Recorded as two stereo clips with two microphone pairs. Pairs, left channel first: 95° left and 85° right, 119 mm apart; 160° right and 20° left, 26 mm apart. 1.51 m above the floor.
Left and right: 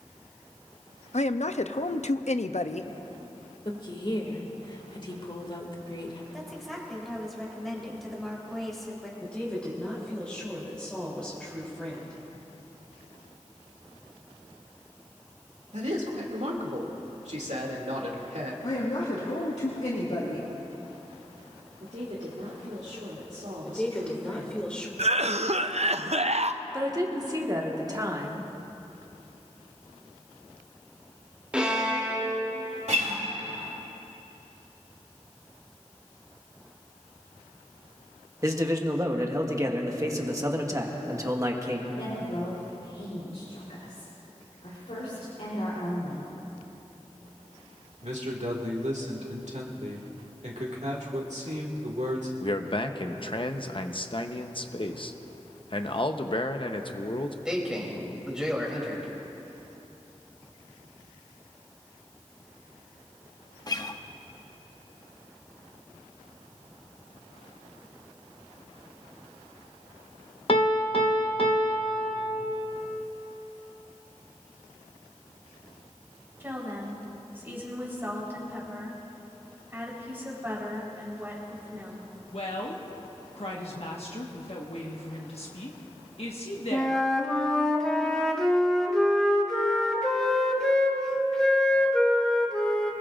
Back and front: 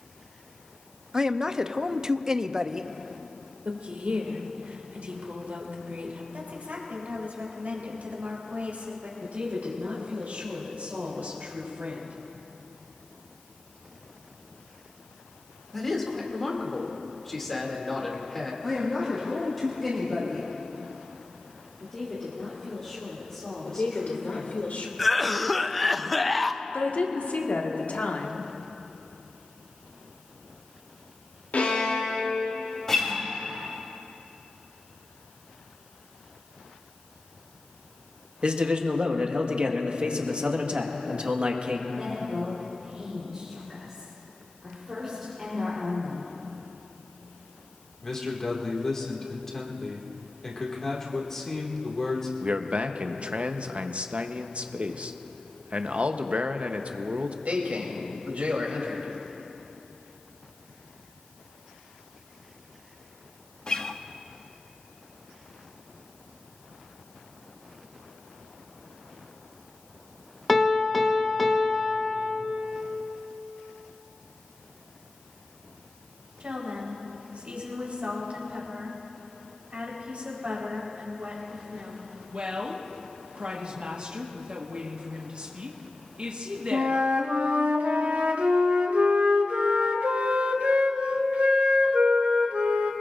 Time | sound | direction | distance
1.1 | a man speaking | 85° left | 0.6 m
3.6 | a woman speaking | 50° left | 2 m
6.3 | a woman speaking | 10° left | 4 m
9.2 | a woman speaking | 15° left | 3.5 m
15.7 | a man speaking | 80° right | 2.5 m
18.6 | a man speaking | 115° left | 1.9 m
21.8 | a woman speaking | 95° right | 2.5 m
23.6 | a woman speaking | straight behind | 2.5 m
25.0 | a cough | 70° right | 0.7 m
26.7 | a woman speaking | 140° right | 1.6 m
31.5 | a violin | 165° right | 3 m
32.9 | a guitar | 85° right | 3.5 m
38.4 | a man speaking | 20° right | 1.5 m
41.9 | a woman speaking | 105° left | 3.5 m
48.0 | a man speaking | 90° right | 2 m
52.4 | a man speaking | 55° left | 0.9 m
57.5 | a man speaking | straight ahead | 3.5 m
63.7 | a guitar | 145° left | 0.7 m
70.5 | a piano | 115° left | 1.2 m
76.4 | a woman speaking | 10° right | 4 m
82.3 | a woman speaking | 65° left | 1.5 m
86.7 | a flute | 10° left | 1.3 m